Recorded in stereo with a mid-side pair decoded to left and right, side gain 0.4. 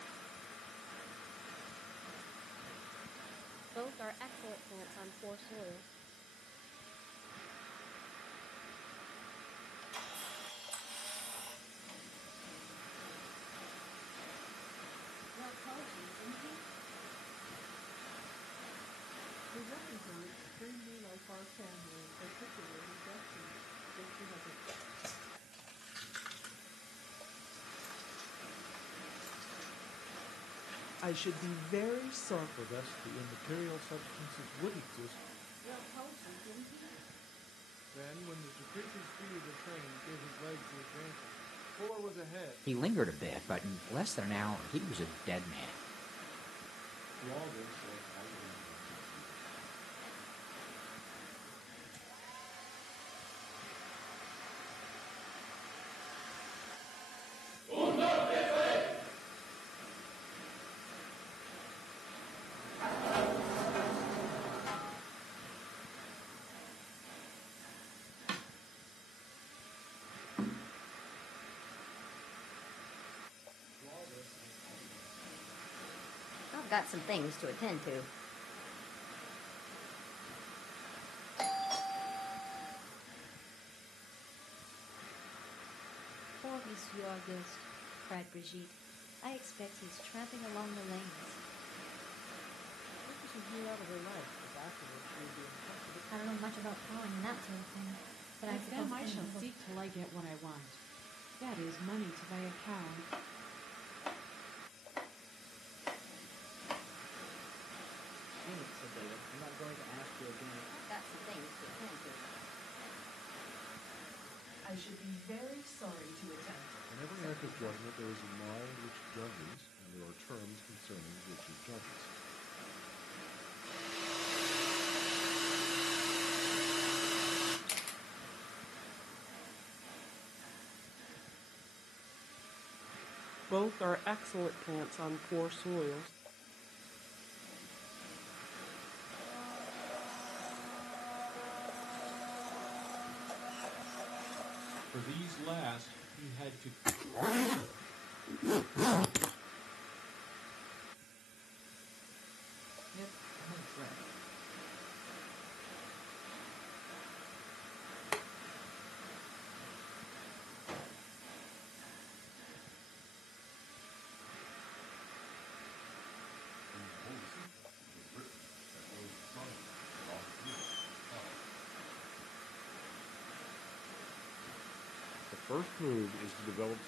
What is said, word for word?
Both are excellent plants on poor soil. Well, told you, didn't he? The representatives extremely like our family, particularly Betsy, if she has a I should be very sorry for this. The immaterial substances would exist. Well, told you, didn't he? Then, when the decreasing speed of the train gave his legs the advantage, Fuller was ahead. He lingered a bit, but in less than an hour, he was a dead man. I've got some things to attend to. Poor Monsieur Auguste, cried Brigitte. I expect he's tramping along the lanes. What did she hear out of her life, if afterwards she would be impossible? I don't know much about calling and that sort of thing. But I suppose I shall seek till I get what I want. That is, money to buy a cow. Said David. I'm not going to ask you again. I've got some things to attend to. I should be very sorry to attend. In every act of judgment, there is a mind which judges, and there are terms concerning which it judges. Both are excellent plants on poor soils. For these last, he had to... Yep, that's right. The first move is to develop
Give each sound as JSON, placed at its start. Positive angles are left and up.
{"t": 3.7, "sound": "a woman speaking", "azimuth_deg": -20, "distance_m": 0.7}
{"t": 9.8, "sound": "a camera shutter", "azimuth_deg": -25, "distance_m": 4.5}
{"t": 15.3, "sound": "a woman speaking", "azimuth_deg": -20, "distance_m": 4.5}
{"t": 19.5, "sound": "a woman speaking", "azimuth_deg": 15, "distance_m": 1.6}
{"t": 24.7, "sound": "tearing paper", "azimuth_deg": -25, "distance_m": 4.0}
{"t": 31.0, "sound": "a woman speaking", "azimuth_deg": 70, "distance_m": 0.8}
{"t": 32.6, "sound": "a man speaking", "azimuth_deg": 65, "distance_m": 0.8}
{"t": 35.6, "sound": "a woman speaking", "azimuth_deg": -65, "distance_m": 1.9}
{"t": 37.9, "sound": "a man speaking", "azimuth_deg": -20, "distance_m": 1.4}
{"t": 42.7, "sound": "a man speaking", "azimuth_deg": 5, "distance_m": 0.9}
{"t": 47.2, "sound": "a man speaking", "azimuth_deg": -50, "distance_m": 2.0}
{"t": 51.9, "sound": "a hair dryer", "azimuth_deg": -60, "distance_m": 2.0}
{"t": 57.7, "sound": "a shout", "azimuth_deg": -30, "distance_m": 3.5}
{"t": 62.3, "sound": "a sliding door", "azimuth_deg": -60, "distance_m": 1.5}
{"t": 64.7, "sound": "dishes clattering", "azimuth_deg": 65, "distance_m": 1.0}
{"t": 68.3, "sound": "a snare drum", "azimuth_deg": -70, "distance_m": 1.5}
{"t": 70.4, "sound": "knocking", "azimuth_deg": -20, "distance_m": 1.3}
{"t": 73.8, "sound": "a man speaking", "azimuth_deg": -35, "distance_m": 4.0}
{"t": 76.5, "sound": "a woman speaking", "azimuth_deg": 60, "distance_m": 0.8}
{"t": 81.4, "sound": "a doorbell", "azimuth_deg": -10, "distance_m": 1.0}
{"t": 86.4, "sound": "a woman speaking", "azimuth_deg": 55, "distance_m": 1.1}
{"t": 93.1, "sound": "a man speaking", "azimuth_deg": 70, "distance_m": 0.8}
{"t": 96.1, "sound": "a woman speaking", "azimuth_deg": -50, "distance_m": 1.3}
{"t": 98.5, "sound": "a woman speaking", "azimuth_deg": -45, "distance_m": 1.0}
{"t": 103.1, "sound": "chopping", "azimuth_deg": 25, "distance_m": 2.5}
{"t": 108.5, "sound": "a man speaking", "azimuth_deg": -40, "distance_m": 1.7}
{"t": 110.7, "sound": "a woman speaking", "azimuth_deg": 30, "distance_m": 2.5}
{"t": 114.6, "sound": "a woman speaking", "azimuth_deg": -30, "distance_m": 5.0}
{"t": 116.9, "sound": "a man speaking", "azimuth_deg": 50, "distance_m": 0.9}
{"t": 123.6, "sound": "a hair dryer", "azimuth_deg": 25, "distance_m": 2.0}
{"t": 127.7, "sound": "a camera shutter", "azimuth_deg": 45, "distance_m": 1.0}
{"t": 133.5, "sound": "a woman speaking", "azimuth_deg": -10, "distance_m": 0.8}
{"t": 139.1, "sound": "a blender", "azimuth_deg": 15, "distance_m": 1.1}
{"t": 144.9, "sound": "a man speaking", "azimuth_deg": -55, "distance_m": 1.7}
{"t": 146.9, "sound": "a zipper", "azimuth_deg": 25, "distance_m": 0.6}
{"t": 152.9, "sound": "a man speaking", "azimuth_deg": -55, "distance_m": 1.6}
{"t": 158.1, "sound": "boiling", "azimuth_deg": 5, "distance_m": 1.1}
{"t": 160.7, "sound": "a gunshot", "azimuth_deg": -20, "distance_m": 1.1}
{"t": 166.7, "sound": "a man speaking", "azimuth_deg": -50, "distance_m": 4.5}
{"t": 170.4, "sound": "a squeak", "azimuth_deg": 50, "distance_m": 1.0}
{"t": 175.3, "sound": "a man speaking", "azimuth_deg": 35, "distance_m": 0.6}